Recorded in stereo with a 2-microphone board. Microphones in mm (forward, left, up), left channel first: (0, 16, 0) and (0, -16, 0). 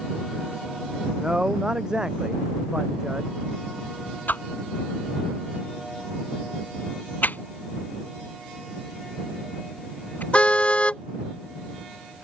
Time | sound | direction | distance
1.2 | a man speaking | 25° right (ahead or behind) | ?
4.3 | a whoosh | 75° left (ahead or behind) | ?
10.3 | a car horn | 40° left (ahead or behind) | ?